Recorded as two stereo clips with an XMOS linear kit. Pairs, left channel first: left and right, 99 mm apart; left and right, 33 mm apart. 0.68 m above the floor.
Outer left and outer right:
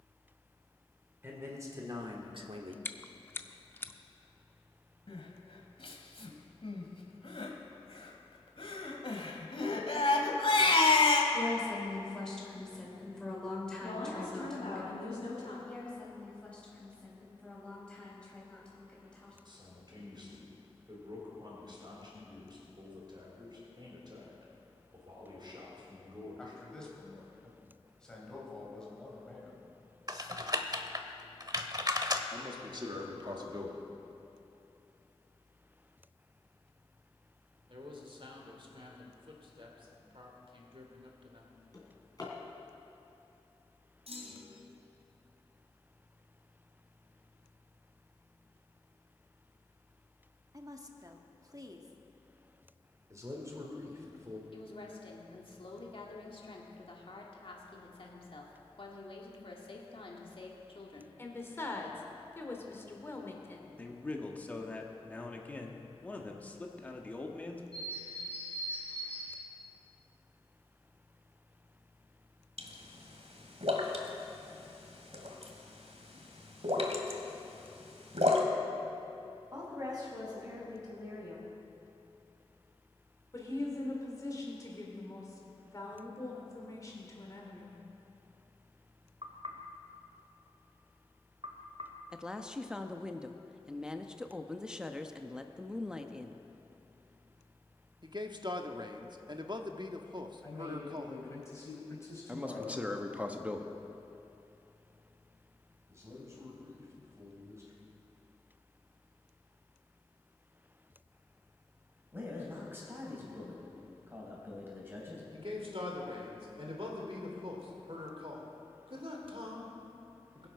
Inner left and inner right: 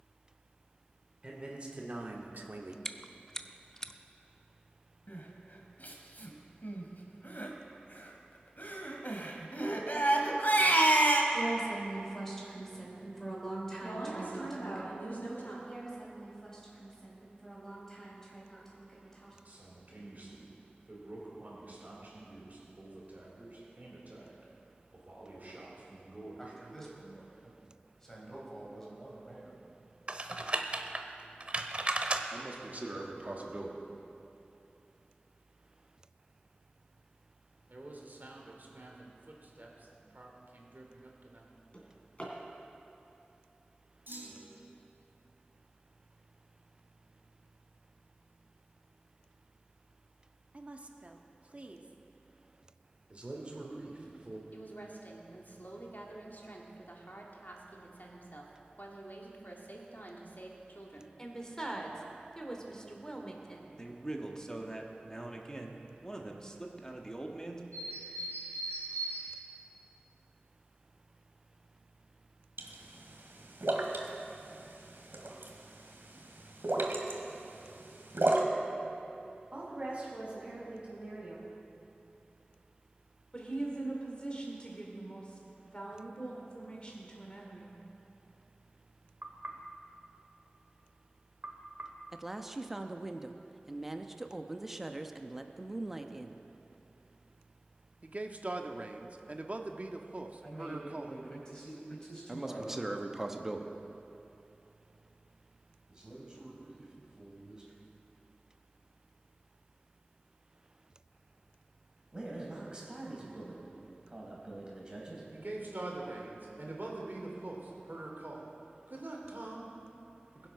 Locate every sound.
1.2 s a man speaking: 20° right (ahead or behind), 1.8 m; by 2.8 s 70° right (ahead or behind), 1.2 m
2.9 s chewing: 20° left (ahead or behind), 0.5 m
5.1 s crying: 60° left (ahead or behind), 1.5 m
11.3 s a woman speaking: 5° left (ahead or behind), 3 m
13.8 s a woman speaking: 65° left (ahead or behind), 4 m
15.7 s a woman speaking: 10° left (ahead or behind), 4 m
19.4 s a man speaking: 40° right (ahead or behind), 3.5 m
26.4 s a man speaking: 5° left (ahead or behind), 3.5 m
30.1 s typing on a keyboard: 40° right (ahead or behind), 0.8 m
32.3 s a man speaking: 45° right (ahead or behind), 1.6 m
37.7 s a man speaking: 55° right (ahead or behind), 2 m
41.7 s a drawer: 40° left (ahead or behind), 3 m
44.1 s a clunk: 80° right, 3.5 m
50.5 s a woman speaking: 35° right (ahead or behind), 1.0 m
53.1 s a man speaking: 30° right (ahead or behind), 2.5 m
54.5 s a woman speaking: 60° left (ahead or behind), 1.9 m
61.2 s a woman speaking: 25° left (ahead or behind), 1.7 m
63.8 s a man speaking: 15° left (ahead or behind), 1.1 m
67.7 s a bird: 70° left (ahead or behind), 4 m
72.6 s a pop: 85° right, 1.5 m
79.5 s a woman speaking: 25° right (ahead or behind), 3.5 m
83.3 s a woman speaking: 35° left (ahead or behind), 1.9 m
89.2 s knocking: 65° right (ahead or behind), 1.4 m
92.1 s a woman speaking: 5° right (ahead or behind), 0.6 m
98.0 s a man speaking: 45° right (ahead or behind), 0.9 m
100.4 s a man speaking: 30° left (ahead or behind), 4.5 m
102.3 s a man speaking: 15° right (ahead or behind), 0.8 m
105.9 s a man speaking: 25° right (ahead or behind), 3.5 m
112.1 s a man speaking: 20° right (ahead or behind), 3.5 m
115.3 s a man speaking: 60° right (ahead or behind), 2.5 m